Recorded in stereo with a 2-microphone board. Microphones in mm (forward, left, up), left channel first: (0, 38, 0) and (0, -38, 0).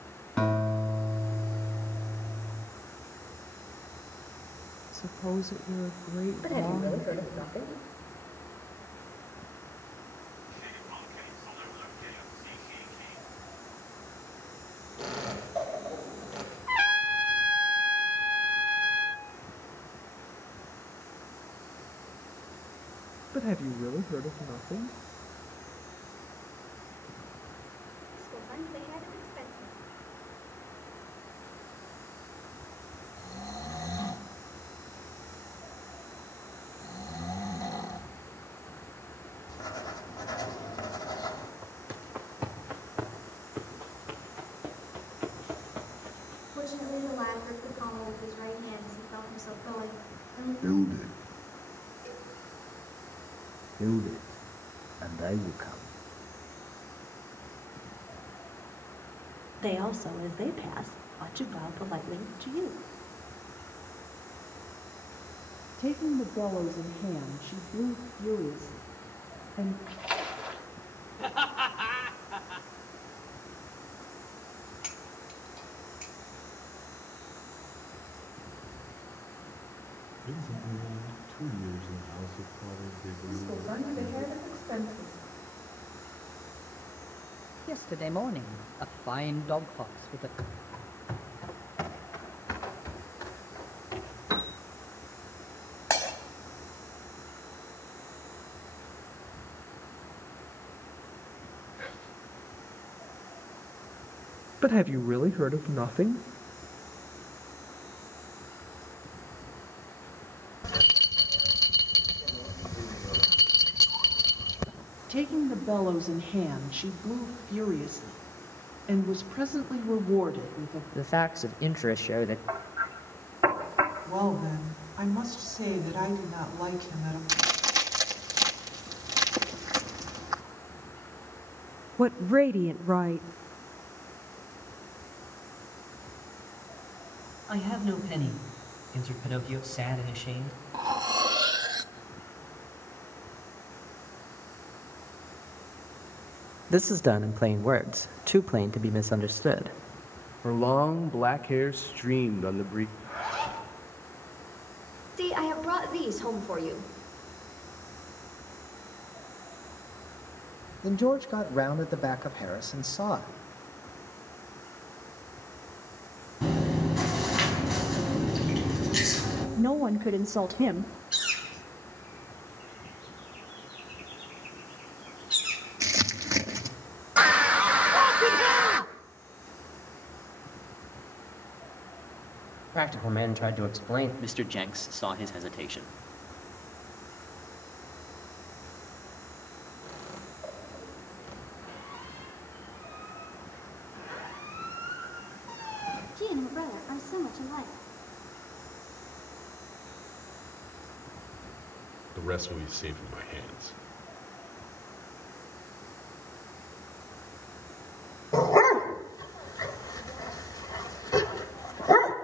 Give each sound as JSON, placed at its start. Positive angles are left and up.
{"t": 0.4, "sound": "a guitar", "side_deg": 10, "distance_m": 3.0}
{"t": 4.9, "sound": "a woman speaking", "side_deg": 40, "distance_m": 0.8}
{"t": 6.4, "sound": "a woman speaking", "side_deg": 50, "distance_m": 3.5}
{"t": 10.5, "sound": "whispering", "side_deg": -40, "distance_m": 1.2}
{"t": 15.0, "sound": "a squeak", "side_deg": -10, "distance_m": 9.0}
{"t": 16.7, "sound": "a trumpet", "side_deg": -20, "distance_m": 1.3}
{"t": 23.3, "sound": "a woman speaking", "side_deg": 0, "distance_m": 0.9}
{"t": 28.1, "sound": "a woman speaking", "side_deg": -15, "distance_m": 4.0}
{"t": 33.2, "sound": "snoring", "side_deg": 50, "distance_m": 1.4}
{"t": 39.5, "sound": "writing", "side_deg": 75, "distance_m": 2.0}
{"t": 41.6, "sound": "footsteps", "side_deg": -20, "distance_m": 3.0}
{"t": 46.5, "sound": "a woman speaking", "side_deg": 45, "distance_m": 7.5}
{"t": 50.6, "sound": "a man speaking", "side_deg": -30, "distance_m": 1.4}
{"t": 52.0, "sound": "a cowbell", "side_deg": 30, "distance_m": 2.5}
{"t": 53.8, "sound": "a man speaking", "side_deg": -40, "distance_m": 0.6}
{"t": 59.6, "sound": "a woman speaking", "side_deg": -30, "distance_m": 3.0}
{"t": 65.8, "sound": "a woman speaking", "side_deg": 35, "distance_m": 1.8}
{"t": 69.9, "sound": "a splash", "side_deg": -15, "distance_m": 2.5}
{"t": 71.2, "sound": "laughter", "side_deg": 0, "distance_m": 3.0}
{"t": 74.8, "sound": "cutlery clinking", "side_deg": -15, "distance_m": 1.9}
{"t": 80.2, "sound": "a man speaking", "side_deg": -10, "distance_m": 2.5}
{"t": 83.3, "sound": "a woman speaking", "side_deg": -50, "distance_m": 6.0}
{"t": 87.7, "sound": "a man speaking", "side_deg": 20, "distance_m": 0.7}
{"t": 90.4, "sound": "running footsteps", "side_deg": 15, "distance_m": 1.8}
{"t": 94.3, "sound": "a piano", "side_deg": -55, "distance_m": 0.6}
{"t": 95.9, "sound": "breaking glass", "side_deg": 40, "distance_m": 4.0}
{"t": 101.8, "sound": "whispering", "side_deg": 15, "distance_m": 1.1}
{"t": 104.6, "sound": "a woman speaking", "side_deg": -30, "distance_m": 0.8}
{"t": 110.6, "sound": "a rattle", "side_deg": 60, "distance_m": 1.1}
{"t": 115.1, "sound": "a woman speaking", "side_deg": -20, "distance_m": 2.5}
{"t": 121.0, "sound": "a man speaking", "side_deg": 50, "distance_m": 0.7}
{"t": 122.5, "sound": "hammering", "side_deg": -70, "distance_m": 2.0}
{"t": 124.0, "sound": "a woman speaking", "side_deg": -70, "distance_m": 3.0}
{"t": 127.3, "sound": "a crack", "side_deg": -70, "distance_m": 1.6}
{"t": 132.0, "sound": "a woman speaking", "side_deg": -35, "distance_m": 0.5}
{"t": 137.5, "sound": "a man speaking", "side_deg": 5, "distance_m": 4.5}
{"t": 140.7, "sound": "cutlery clinking", "side_deg": -70, "distance_m": 0.7}
{"t": 146.7, "sound": "a man speaking", "side_deg": -35, "distance_m": 0.6}
{"t": 150.4, "sound": "a man speaking", "side_deg": 30, "distance_m": 0.8}
{"t": 153.0, "sound": "a zipper", "side_deg": 10, "distance_m": 6.0}
{"t": 155.2, "sound": "a woman speaking", "side_deg": -5, "distance_m": 4.0}
{"t": 160.8, "sound": "a man speaking", "side_deg": 70, "distance_m": 1.2}
{"t": 166.4, "sound": "chewing", "side_deg": -5, "distance_m": 5.5}
{"t": 169.6, "sound": "a woman speaking", "side_deg": -50, "distance_m": 1.0}
{"t": 171.1, "sound": "a bird", "side_deg": -15, "distance_m": 7.0}
{"t": 175.8, "sound": "crumpling", "side_deg": -50, "distance_m": 1.3}
{"t": 177.2, "sound": "a scream", "side_deg": -20, "distance_m": 1.0}
{"t": 182.7, "sound": "a man speaking", "side_deg": 60, "distance_m": 1.6}
{"t": 184.2, "sound": "a man speaking", "side_deg": 5, "distance_m": 1.3}
{"t": 189.8, "sound": "a squeak", "side_deg": 25, "distance_m": 4.0}
{"t": 196.2, "sound": "a woman speaking", "side_deg": 85, "distance_m": 2.5}
{"t": 202.2, "sound": "a man speaking", "side_deg": -20, "distance_m": 1.9}
{"t": 208.3, "sound": "a dog barking", "side_deg": 60, "distance_m": 2.0}